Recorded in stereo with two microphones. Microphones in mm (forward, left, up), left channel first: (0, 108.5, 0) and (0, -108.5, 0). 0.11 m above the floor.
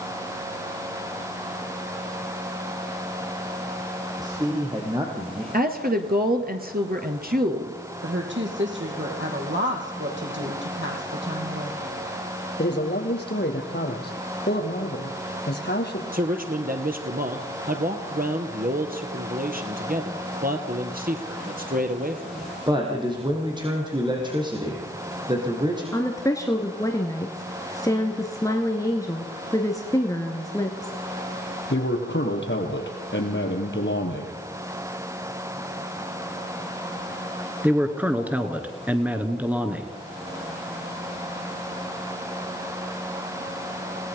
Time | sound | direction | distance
4.2 | a man speaking | 20° right (ahead or behind) | 3.5 m
5.5 | a woman speaking | 40° right (ahead or behind) | 2 m
8.0 | a woman speaking | 55° right (ahead or behind) | 5 m
12.6 | a man speaking | 50° left (ahead or behind) | 3.5 m
16.1 | a man speaking | 40° right (ahead or behind) | 2.5 m
22.7 | a man speaking | 20° right (ahead or behind) | 4.5 m
25.9 | a woman speaking | 15° left (ahead or behind) | 1.7 m
31.7 | a man speaking | 55° left (ahead or behind) | 4 m
37.6 | a man speaking | 5° right (ahead or behind) | 1.9 m